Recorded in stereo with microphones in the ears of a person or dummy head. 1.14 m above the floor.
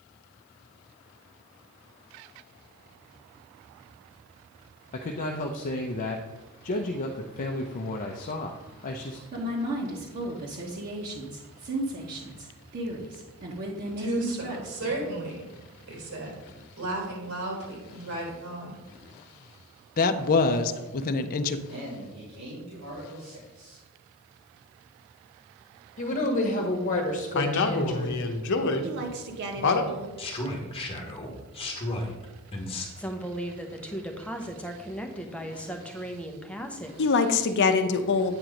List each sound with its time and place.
4.9 s a man speaking: 40° left (ahead or behind), 0.6 m
9.3 s a woman speaking: 50° right (ahead or behind), 1.2 m
14.0 s a woman speaking: 85° right, 3.5 m
20.0 s a woman speaking: 45° left (ahead or behind), 0.6 m
21.7 s a man speaking: 60° right (ahead or behind), 2.5 m
26.0 s a woman speaking: 40° left (ahead or behind), 1.4 m
27.4 s a man speaking: 65° left (ahead or behind), 0.9 m
28.8 s a woman speaking: 60° right (ahead or behind), 1.4 m
30.2 s a man speaking: 25° left (ahead or behind), 1.5 m
33.0 s a woman speaking: 5° left (ahead or behind), 0.8 m
37.0 s a woman speaking: 60° left (ahead or behind), 0.7 m